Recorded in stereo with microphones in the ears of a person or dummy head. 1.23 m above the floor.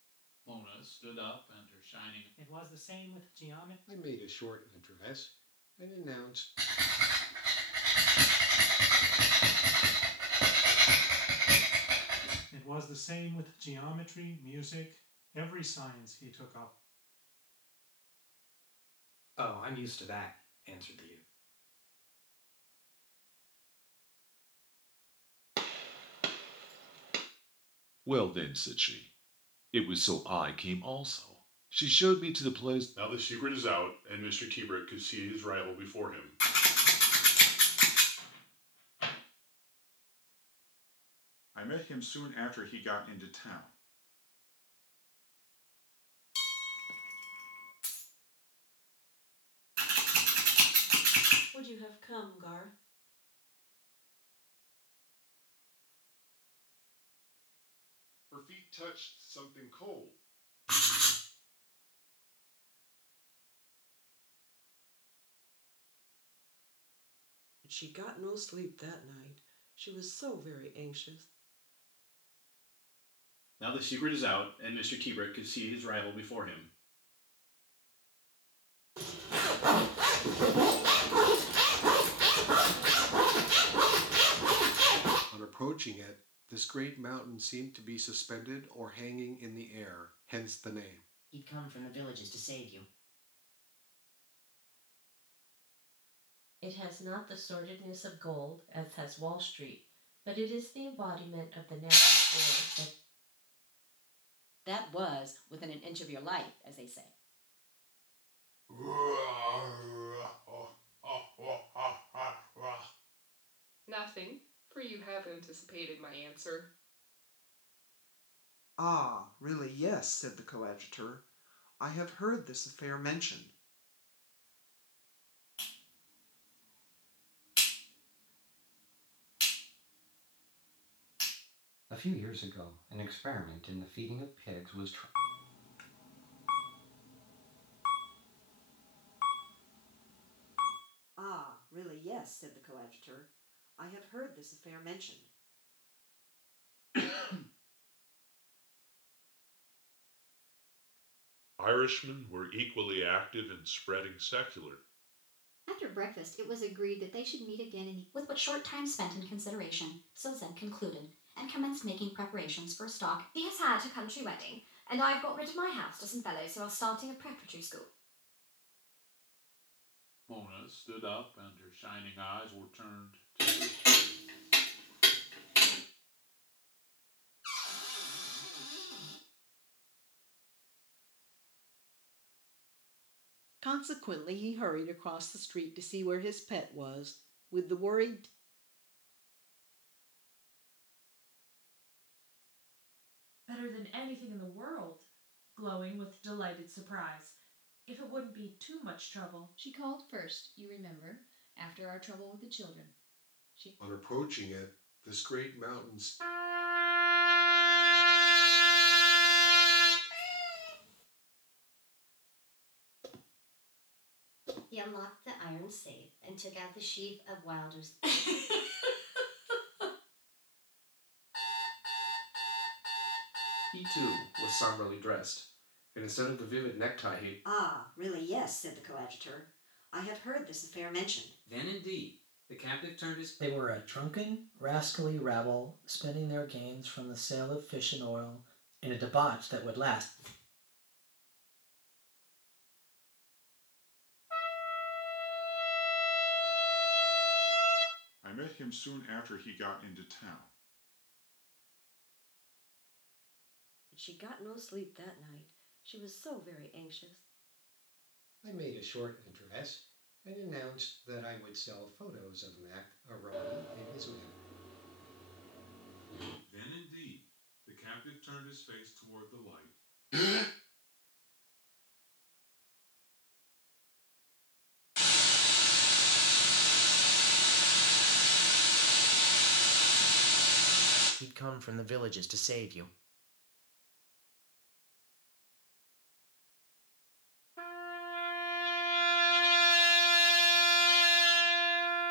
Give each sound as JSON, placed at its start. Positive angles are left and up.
{"t": 0.5, "sound": "a man speaking", "side_deg": 55, "distance_m": 1.9}
{"t": 2.4, "sound": "a man speaking", "side_deg": 50, "distance_m": 1.6}
{"t": 3.9, "sound": "a man speaking", "side_deg": 25, "distance_m": 0.8}
{"t": 6.6, "sound": "breathing", "side_deg": -20, "distance_m": 1.0}
{"t": 12.5, "sound": "a man speaking", "side_deg": 55, "distance_m": 1.9}
{"t": 19.4, "sound": "a man speaking", "side_deg": 35, "distance_m": 1.4}
{"t": 25.6, "sound": "a gunshot", "side_deg": -55, "distance_m": 0.7}
{"t": 28.1, "sound": "a man speaking", "side_deg": -10, "distance_m": 0.5}
{"t": 33.0, "sound": "a man speaking", "side_deg": -10, "distance_m": 1.5}
{"t": 36.4, "sound": "scissors", "side_deg": 55, "distance_m": 0.7}
{"t": 38.2, "sound": "a microwave", "side_deg": 75, "distance_m": 1.6}
{"t": 41.5, "sound": "a man speaking", "side_deg": 65, "distance_m": 0.9}
{"t": 46.4, "sound": "a bell", "side_deg": 50, "distance_m": 0.5}
{"t": 47.8, "sound": "a dropped coin", "side_deg": 45, "distance_m": 0.7}
{"t": 49.8, "sound": "scissors", "side_deg": -45, "distance_m": 0.8}
{"t": 51.5, "sound": "a woman speaking", "side_deg": 35, "distance_m": 2.0}
{"t": 58.3, "sound": "a man speaking", "side_deg": 35, "distance_m": 1.7}
{"t": 60.7, "sound": "writing", "side_deg": 5, "distance_m": 1.0}
{"t": 67.6, "sound": "a woman speaking", "side_deg": -45, "distance_m": 0.6}
{"t": 73.6, "sound": "a man speaking", "side_deg": 25, "distance_m": 1.4}
{"t": 79.0, "sound": "a zipper", "side_deg": -15, "distance_m": 1.0}
{"t": 85.3, "sound": "a man speaking", "side_deg": -10, "distance_m": 0.5}
{"t": 91.3, "sound": "a man speaking", "side_deg": 40, "distance_m": 1.8}
{"t": 96.6, "sound": "a woman speaking", "side_deg": -35, "distance_m": 1.0}
{"t": 101.9, "sound": "crushing", "side_deg": 55, "distance_m": 1.3}
{"t": 104.7, "sound": "a woman speaking", "side_deg": 5, "distance_m": 1.0}
{"t": 108.7, "sound": "laughter", "side_deg": -25, "distance_m": 1.1}
{"t": 113.9, "sound": "a woman speaking", "side_deg": -10, "distance_m": 1.6}
{"t": 118.8, "sound": "a woman speaking", "side_deg": 70, "distance_m": 0.7}
{"t": 125.6, "sound": "a clap", "side_deg": 30, "distance_m": 1.2}
{"t": 131.9, "sound": "a man speaking", "side_deg": -25, "distance_m": 1.2}
{"t": 135.2, "sound": "a camera shutter", "side_deg": 50, "distance_m": 0.6}
{"t": 141.2, "sound": "a woman speaking", "side_deg": -25, "distance_m": 0.6}
{"t": 146.9, "sound": "a cough", "side_deg": 65, "distance_m": 1.9}
{"t": 151.6, "sound": "a man speaking", "side_deg": -45, "distance_m": 0.7}
{"t": 155.7, "sound": "a woman speaking", "side_deg": -55, "distance_m": 0.5}
{"t": 158.1, "sound": "a woman speaking", "side_deg": 25, "distance_m": 1.8}
{"t": 163.3, "sound": "a woman speaking", "side_deg": 15, "distance_m": 0.9}
{"t": 170.3, "sound": "a man speaking", "side_deg": 10, "distance_m": 0.8}
{"t": 173.4, "sound": "a thud", "side_deg": 15, "distance_m": 1.4}
{"t": 177.4, "sound": "a cupboard door", "side_deg": 85, "distance_m": 1.5}
{"t": 183.6, "sound": "a woman speaking", "side_deg": -35, "distance_m": 0.5}
{"t": 193.5, "sound": "a woman speaking", "side_deg": -55, "distance_m": 0.8}
{"t": 199.6, "sound": "a woman speaking", "side_deg": -30, "distance_m": 1.2}
{"t": 203.8, "sound": "a man speaking", "side_deg": 45, "distance_m": 1.1}
{"t": 206.2, "sound": "a trumpet", "side_deg": -15, "distance_m": 1.6}
{"t": 210.1, "sound": "a cat meowing", "side_deg": 35, "distance_m": 0.6}
{"t": 213.0, "sound": "a whoosh", "side_deg": -20, "distance_m": 0.5}
{"t": 214.7, "sound": "a woman speaking", "side_deg": 40, "distance_m": 2.0}
{"t": 218.0, "sound": "a giggle", "side_deg": 35, "distance_m": 2.5}
{"t": 221.3, "sound": "an alarm clock", "side_deg": 70, "distance_m": 1.6}
{"t": 223.7, "sound": "a man speaking", "side_deg": 65, "distance_m": 1.4}
{"t": 227.4, "sound": "a woman speaking", "side_deg": 45, "distance_m": 2.0}
{"t": 231.5, "sound": "a man speaking", "side_deg": 65, "distance_m": 1.4}
{"t": 233.4, "sound": "a man speaking", "side_deg": -55, "distance_m": 0.7}
{"t": 240.2, "sound": "tearing paper", "side_deg": 75, "distance_m": 1.5}
{"t": 244.3, "sound": "a trumpet", "side_deg": 15, "distance_m": 0.6}
{"t": 248.2, "sound": "a man speaking", "side_deg": 50, "distance_m": 0.8}
{"t": 253.9, "sound": "a woman speaking", "side_deg": 5, "distance_m": 1.0}
{"t": 258.4, "sound": "a man speaking", "side_deg": -20, "distance_m": 1.1}
{"t": 263.3, "sound": "a sliding door", "side_deg": 0, "distance_m": 0.9}
{"t": 266.5, "sound": "a man speaking", "side_deg": 75, "distance_m": 1.4}
{"t": 270.1, "sound": "a gasp", "side_deg": 35, "distance_m": 1.2}
{"t": 275.0, "sound": "a hiss", "side_deg": 60, "distance_m": 1.9}
{"t": 281.2, "sound": "a man speaking", "side_deg": -80, "distance_m": 0.5}
{"t": 287.6, "sound": "a trumpet", "side_deg": 20, "distance_m": 1.5}